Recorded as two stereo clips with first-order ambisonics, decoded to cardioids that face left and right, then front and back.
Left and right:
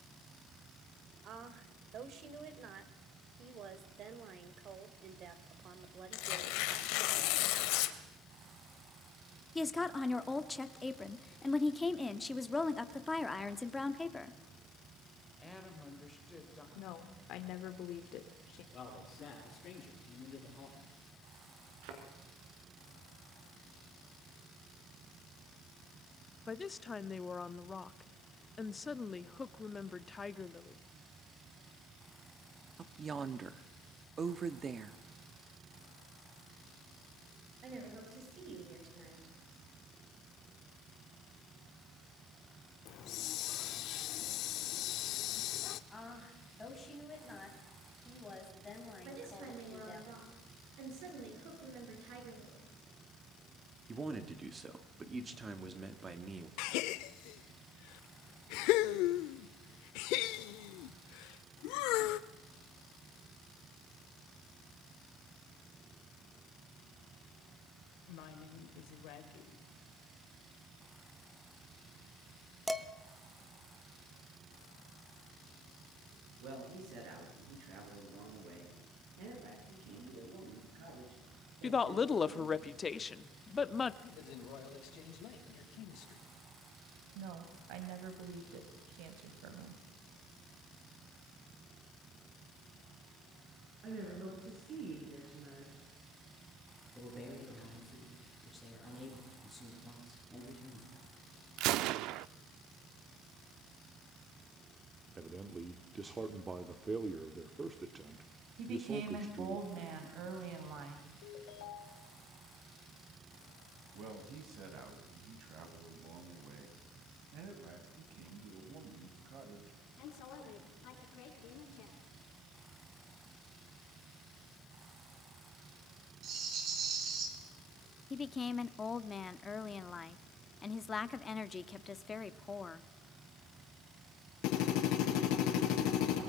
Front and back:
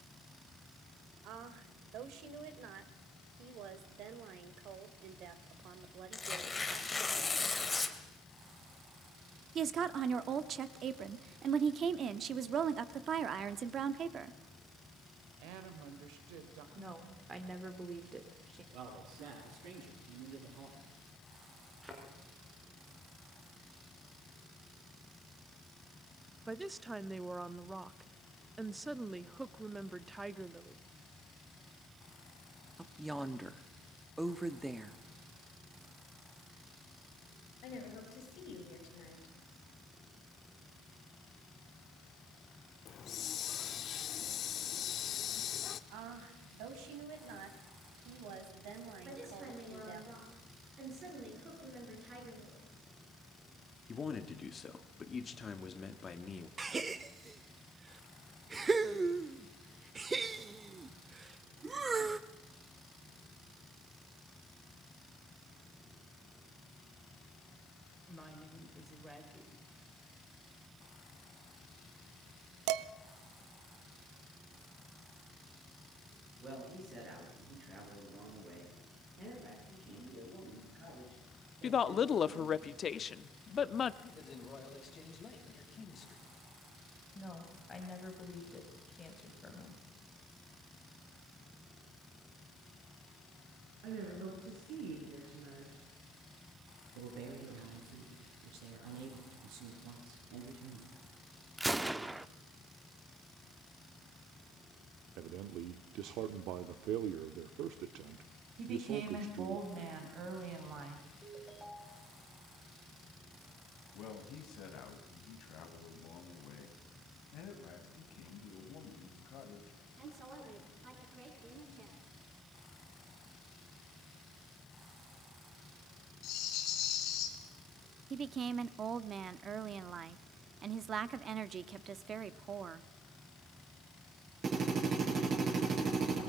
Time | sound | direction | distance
1.2 | a woman speaking | 140° right | 1.9 m
6.1 | tearing paper | 80° left | 1.6 m
9.6 | a woman speaking | 160° left | 1.0 m
15.4 | a woman speaking | 170° left | 2 m
16.8 | a woman speaking | 115° left | 1.8 m
18.7 | a man speaking | 155° left | 8.5 m
21.8 | a thud | 100° right | 4 m
26.5 | a woman speaking | 120° left | 0.6 m
32.8 | a woman speaking | 105° right | 0.7 m
37.6 | a woman speaking | 30° right | 9.5 m
42.9 | a hiss | 55° left | 0.7 m
45.9 | a woman speaking | 170° left | 4 m
49.0 | a woman speaking | 115° right | 9 m
53.9 | a man speaking | 45° right | 1.1 m
56.6 | a gasp | 105° left | 0.7 m
68.1 | a woman speaking | 95° left | 3 m
72.7 | dishes clattering | straight behind | 0.9 m
76.4 | a man speaking | 115° right | 10 m
81.6 | a woman speaking | 40° left | 0.6 m
84.0 | a man speaking | 70° left | 3.5 m
87.2 | a woman speaking | 75° right | 3 m
93.8 | a woman speaking | 145° right | 6.5 m
97.0 | a man speaking | straight behind | 7.5 m
101.6 | a gunshot | 100° right | 0.5 m
105.2 | a man speaking | 160° right | 1.0 m
108.6 | a woman speaking | 130° right | 3.5 m
111.2 | a ringtone | 90° left | 2.5 m
113.9 | a man speaking | 50° right | 3 m
120.0 | a woman speaking | 130° left | 7.5 m
126.2 | a rattle | 40° right | 4.5 m
128.1 | a woman speaking | 145° left | 0.7 m
134.4 | a drill | 120° left | 7.5 m